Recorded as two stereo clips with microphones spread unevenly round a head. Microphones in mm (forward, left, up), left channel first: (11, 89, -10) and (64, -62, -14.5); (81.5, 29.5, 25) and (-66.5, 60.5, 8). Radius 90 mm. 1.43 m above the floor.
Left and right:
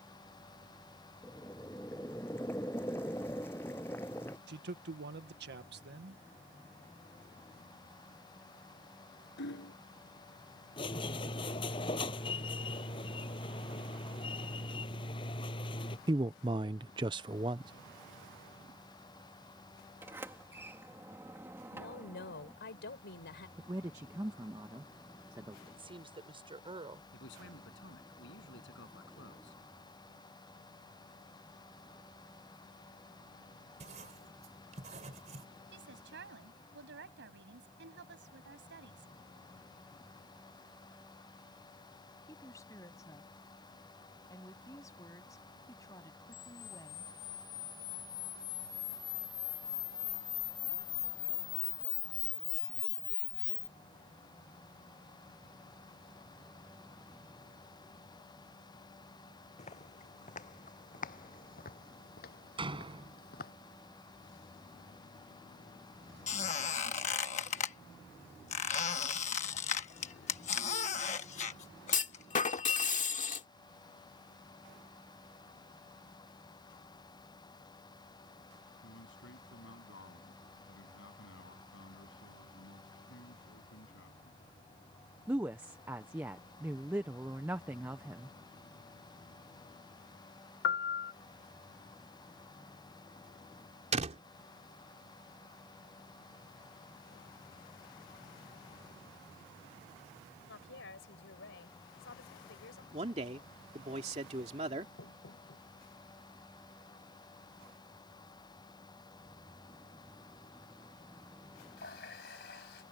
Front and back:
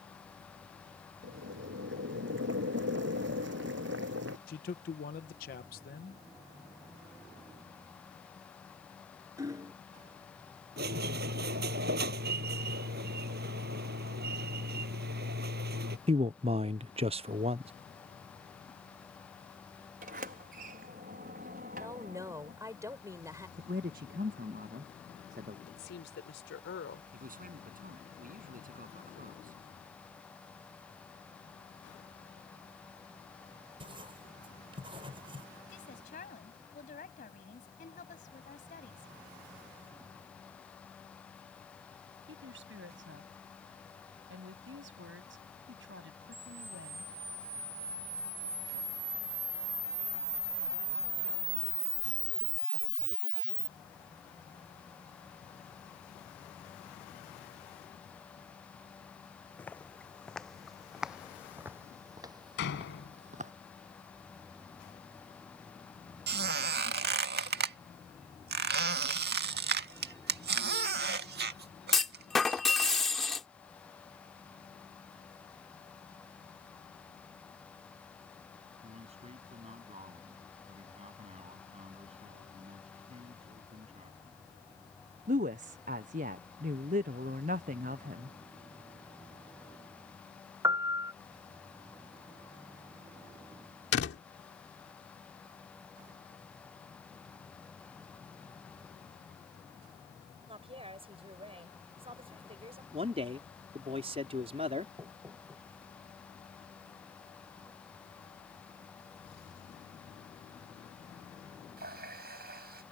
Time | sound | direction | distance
1.2 | boiling | 170° right | ?
4.5 | a man speaking | 55° right | ?
9.4 | hammering | 100° left | ?
10.8 | a squeak | 165° left | ?
16.1 | a man speaking | 135° right | ?
20.0 | a sliding door | 150° right | ?
21.7 | a woman speaking | 95° left | ?
23.6 | a man speaking | 145° right | ?
25.7 | a woman speaking | 10° right | ?
27.1 | a man speaking | 135° left | ?
33.8 | writing | 125° right | ?
35.7 | a woman speaking | 65° right | ?
42.3 | a woman speaking | 175° right | ?
46.3 | a camera shutter | 110° left | ?
59.6 | footsteps | 65° left | ?
62.6 | a door slam | 10° right | ?
66.3 | a squeak | 155° left | ?
71.9 | a clunk | 75° left | ?
78.8 | a man speaking | 120° left | ?
85.3 | a woman speaking | 150° right | ?
90.6 | a piano | 95° left | ?
93.9 | a door slam | 25° right | ?
100.5 | a woman speaking | 115° left | ?
102.9 | a man speaking | 130° right | ?
105.0 | knocking | 95° left | ?
111.8 | a running tap | 145° left | ?